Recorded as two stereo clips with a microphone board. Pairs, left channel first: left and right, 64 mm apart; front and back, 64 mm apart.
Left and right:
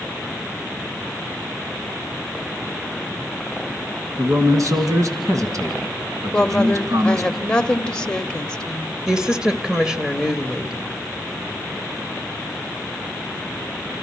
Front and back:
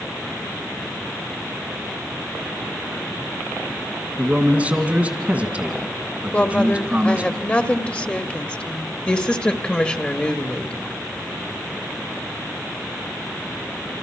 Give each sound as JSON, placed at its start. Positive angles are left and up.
{"t": 4.2, "sound": "a man speaking", "azimuth_deg": -115, "distance_m": 2.5}
{"t": 6.3, "sound": "a woman speaking", "azimuth_deg": 35, "distance_m": 1.0}
{"t": 9.1, "sound": "a woman speaking", "azimuth_deg": -35, "distance_m": 1.2}